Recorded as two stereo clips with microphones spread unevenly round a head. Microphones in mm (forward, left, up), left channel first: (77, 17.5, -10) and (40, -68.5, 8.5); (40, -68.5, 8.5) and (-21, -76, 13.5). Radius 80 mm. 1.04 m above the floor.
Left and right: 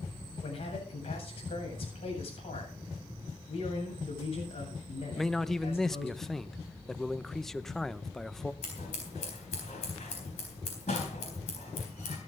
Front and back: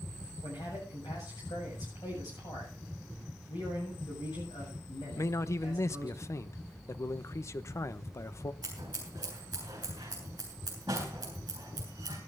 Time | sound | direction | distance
0.4 | a man speaking | 55° left | 8 m
5.2 | a man speaking | 10° right | 0.8 m
8.6 | scissors | 120° left | 3.5 m